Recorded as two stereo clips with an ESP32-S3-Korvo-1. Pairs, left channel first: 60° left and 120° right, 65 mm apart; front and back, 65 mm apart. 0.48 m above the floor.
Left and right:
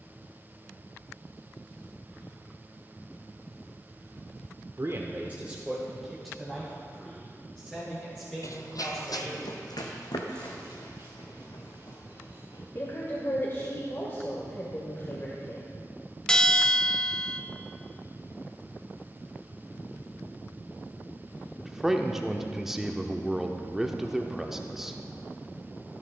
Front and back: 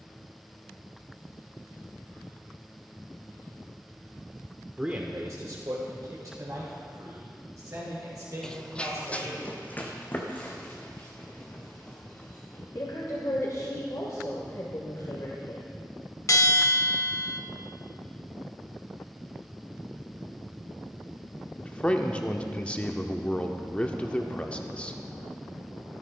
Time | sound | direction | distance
4.8 | a man speaking | 105° right | 0.9 m
8.4 | running footsteps | 80° left | 0.7 m
12.8 | a woman speaking | 15° left | 1.6 m
16.3 | a bell | 15° right | 0.6 m
21.6 | a man speaking | 45° right | 0.8 m